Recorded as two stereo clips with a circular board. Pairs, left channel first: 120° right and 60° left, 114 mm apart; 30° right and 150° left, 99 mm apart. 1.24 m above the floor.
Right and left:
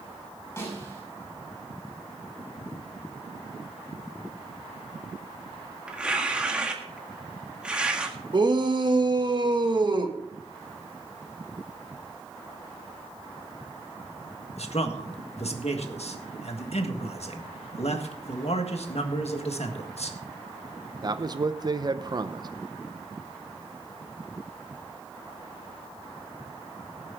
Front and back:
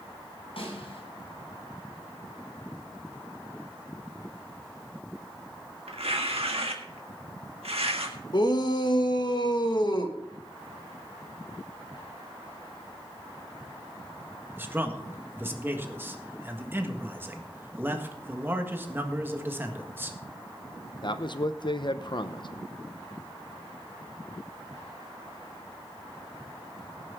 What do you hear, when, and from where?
0.6 s a snare drum: 55° right, 6 m
5.9 s tearing paper: 140° left, 1.6 m
8.3 s a shout: 10° left, 1.7 m
14.6 s a man speaking: 140° right, 1.6 m
21.0 s a man speaking: 10° left, 0.8 m